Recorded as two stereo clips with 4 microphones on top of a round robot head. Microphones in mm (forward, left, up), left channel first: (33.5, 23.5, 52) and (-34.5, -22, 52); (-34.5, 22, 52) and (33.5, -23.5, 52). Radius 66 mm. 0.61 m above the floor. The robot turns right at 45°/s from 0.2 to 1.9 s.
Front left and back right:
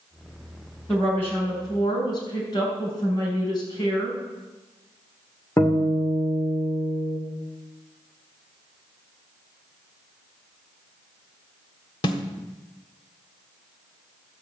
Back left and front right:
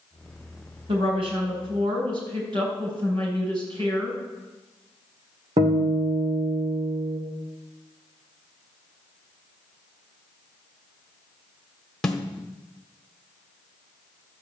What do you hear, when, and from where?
0.9 s a woman speaking: 45° right, 5 m; by 4.2 s straight ahead, 5 m
5.6 s a guitar: 30° right, 2.5 m
12.0 s a snare drum: 65° left, 1.3 m